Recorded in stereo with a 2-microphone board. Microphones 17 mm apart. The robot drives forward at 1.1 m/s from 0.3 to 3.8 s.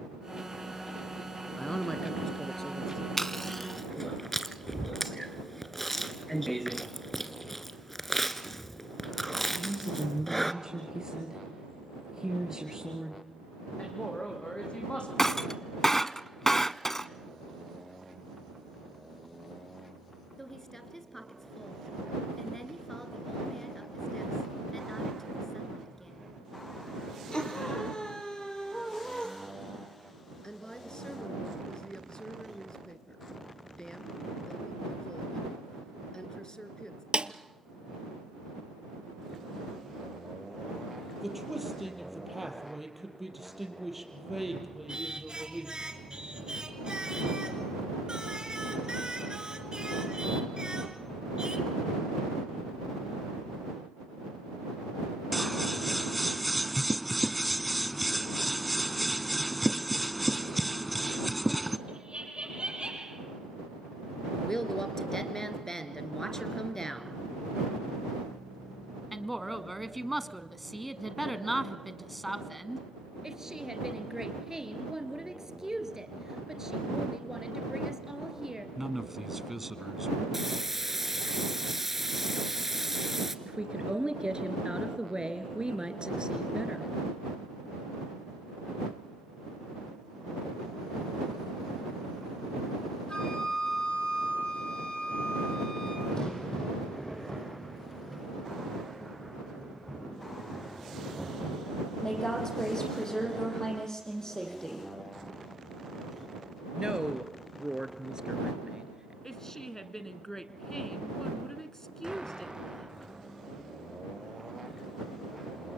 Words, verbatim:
don't know my country's public service. Amazing. He said, "Here is your sword." And moreover, if you must. So he stuffed his pockets full, and then he followed the old man up the steps and out into the sunlight again. And by the sermons was the Observer newspaper, damp and folded, and for Sir Pitt's. The twisting of the pathway could be distinguished vaguely in the relief. We'll go up to Dead Man's Bend and watch her come down. Moreover, if you must go to the sea, it had better not have been to Southend. If she had been in great pain, one would have excused it, but she only wanted to bring us all here. None of these visitors. If we could only get him out of the way, we might succeed better. May God's grace preserve your highness in safety. No, roared Mister Redmayne. If she had been in great pain, one would have excused it.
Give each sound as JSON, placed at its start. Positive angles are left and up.
{"t": 1.6, "sound": "a man speaking", "side_deg": 30, "distance_m": 1.3}
{"t": 3.2, "sound": "chewing", "side_deg": 20, "distance_m": 0.7}
{"t": 9.5, "sound": "a woman speaking", "side_deg": -35, "distance_m": 2.5}
{"t": 13.8, "sound": "a woman speaking", "side_deg": 80, "distance_m": 6.5}
{"t": 15.2, "sound": "breaking glass", "side_deg": 20, "distance_m": 0.6}
{"t": 20.4, "sound": "a woman speaking", "side_deg": 15, "distance_m": 2.5}
{"t": 27.3, "sound": "a scream", "side_deg": 55, "distance_m": 3.0}
{"t": 30.4, "sound": "a woman speaking", "side_deg": 40, "distance_m": 2.0}
{"t": 37.1, "sound": "a snare drum", "side_deg": -70, "distance_m": 0.8}
{"t": 41.2, "sound": "a man speaking", "side_deg": -10, "distance_m": 5.0}
{"t": 44.9, "sound": "singing", "side_deg": -50, "distance_m": 2.5}
{"t": 55.3, "sound": "scissors", "side_deg": 5, "distance_m": 0.7}
{"t": 61.9, "sound": "laughter", "side_deg": -65, "distance_m": 5.5}
{"t": 64.5, "sound": "a woman speaking", "side_deg": 30, "distance_m": 2.5}
{"t": 69.1, "sound": "a woman speaking", "side_deg": 5, "distance_m": 1.0}
{"t": 73.2, "sound": "a woman speaking", "side_deg": -30, "distance_m": 2.5}
{"t": 78.8, "sound": "a man speaking", "side_deg": -20, "distance_m": 1.1}
{"t": 80.3, "sound": "frying", "side_deg": -20, "distance_m": 1.2}
{"t": 83.5, "sound": "a woman speaking", "side_deg": -55, "distance_m": 2.5}
{"t": 93.1, "sound": "a flute", "side_deg": 60, "distance_m": 4.0}
{"t": 96.1, "sound": "a crack", "side_deg": 45, "distance_m": 6.0}
{"t": 102.0, "sound": "a woman speaking", "side_deg": 35, "distance_m": 7.5}
{"t": 106.7, "sound": "a woman speaking", "side_deg": -45, "distance_m": 1.9}
{"t": 109.2, "sound": "a woman speaking", "side_deg": 25, "distance_m": 1.5}
{"t": 112.0, "sound": "an explosion", "side_deg": -45, "distance_m": 4.0}